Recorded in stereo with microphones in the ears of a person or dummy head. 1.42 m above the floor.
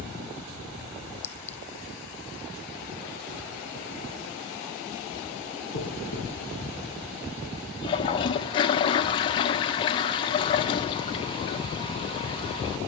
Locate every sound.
1.2 s a clink: 10° left (ahead or behind), 0.6 m
5.7 s a dropped coin: 65° left (ahead or behind), 3.5 m
7.8 s a toilet flushing: 25° left (ahead or behind), 0.5 m